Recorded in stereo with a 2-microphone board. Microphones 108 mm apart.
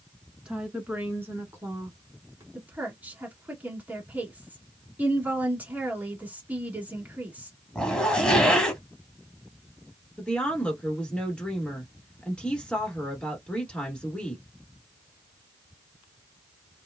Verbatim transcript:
Tie the brains in a cloth. The perch have quickened their pace. Involuntarily the speed is increased. But the onlooker was no dreamer, and he saw her about three times a week.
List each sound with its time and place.
0.5 s a woman speaking: 10° right (ahead or behind), 1.2 m; by 2.5 s 35° right (ahead or behind), 1.3 m
2.5 s a woman speaking: 15° right (ahead or behind), 1.4 m
7.8 s a zipper: 10° left (ahead or behind), 1.2 m
10.2 s a woman speaking: 10° left (ahead or behind), 1.5 m